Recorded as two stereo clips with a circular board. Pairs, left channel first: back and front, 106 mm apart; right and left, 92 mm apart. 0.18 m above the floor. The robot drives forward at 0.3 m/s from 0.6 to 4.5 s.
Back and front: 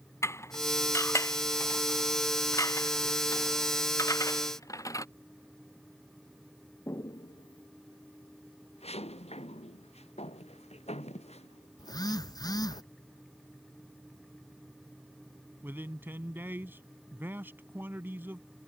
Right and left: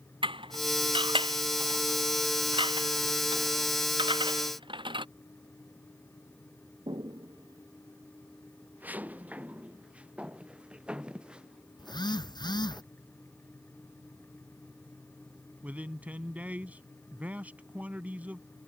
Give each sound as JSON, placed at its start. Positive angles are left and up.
{"t": 0.2, "sound": "dishes clattering", "azimuth_deg": 115}
{"t": 6.9, "sound": "footsteps", "azimuth_deg": 115}
{"t": 11.8, "sound": "a phone buzzing", "azimuth_deg": -130}
{"t": 15.6, "sound": "a man speaking", "azimuth_deg": 40}